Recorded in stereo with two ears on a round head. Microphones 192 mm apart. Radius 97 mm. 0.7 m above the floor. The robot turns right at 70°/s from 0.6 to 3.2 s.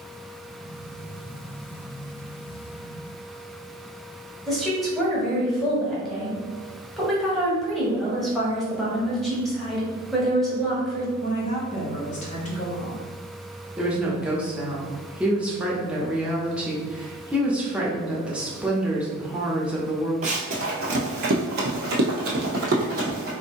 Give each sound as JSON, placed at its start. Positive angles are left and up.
{"t": 4.5, "sound": "a woman speaking", "side_deg": 0, "distance_m": 1.2}
{"t": 11.2, "sound": "a woman speaking", "side_deg": 35, "distance_m": 1.0}
{"t": 13.8, "sound": "a woman speaking", "side_deg": -5, "distance_m": 0.9}
{"t": 20.2, "sound": "running footsteps", "side_deg": -35, "distance_m": 1.0}